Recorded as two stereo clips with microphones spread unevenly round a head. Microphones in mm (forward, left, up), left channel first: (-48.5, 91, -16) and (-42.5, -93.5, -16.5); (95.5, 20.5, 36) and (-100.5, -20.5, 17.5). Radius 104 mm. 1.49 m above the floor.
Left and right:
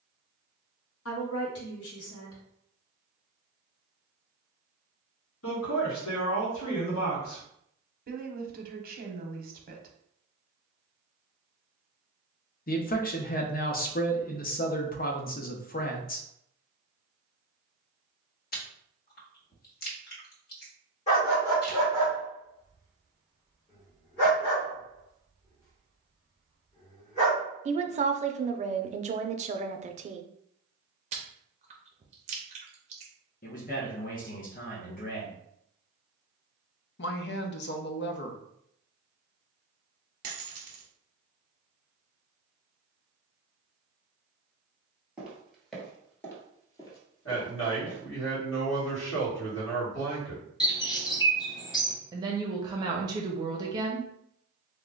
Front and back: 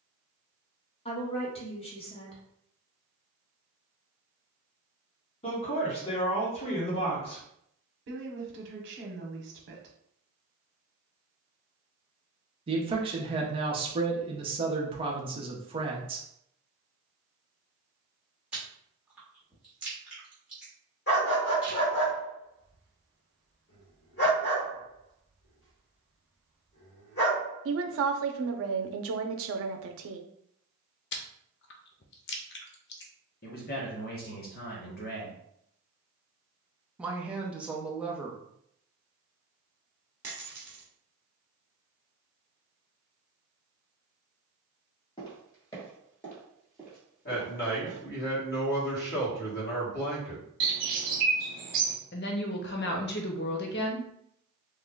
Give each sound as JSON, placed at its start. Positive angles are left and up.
{"t": 1.1, "sound": "a woman speaking", "azimuth_deg": 75, "distance_m": 1.1}
{"t": 5.4, "sound": "a man speaking", "azimuth_deg": 75, "distance_m": 1.2}
{"t": 8.1, "sound": "a woman speaking", "azimuth_deg": -130, "distance_m": 0.8}
{"t": 12.7, "sound": "a man speaking", "azimuth_deg": 125, "distance_m": 0.7}
{"t": 18.5, "sound": "chewing", "azimuth_deg": 105, "distance_m": 1.2}
{"t": 21.1, "sound": "a dog barking", "azimuth_deg": 40, "distance_m": 1.7}
{"t": 27.6, "sound": "a woman speaking", "azimuth_deg": -145, "distance_m": 0.6}
{"t": 31.1, "sound": "chewing", "azimuth_deg": -25, "distance_m": 0.5}
{"t": 33.4, "sound": "a man speaking", "azimuth_deg": 50, "distance_m": 0.8}
{"t": 37.0, "sound": "a woman speaking", "azimuth_deg": 105, "distance_m": 0.6}
{"t": 40.2, "sound": "a dropped coin", "azimuth_deg": -90, "distance_m": 1.1}
{"t": 45.2, "sound": "footsteps", "azimuth_deg": -5, "distance_m": 1.6}
{"t": 47.2, "sound": "a man speaking", "azimuth_deg": 55, "distance_m": 1.6}
{"t": 50.6, "sound": "a bird", "azimuth_deg": 150, "distance_m": 0.9}
{"t": 52.1, "sound": "a woman speaking", "azimuth_deg": -20, "distance_m": 0.6}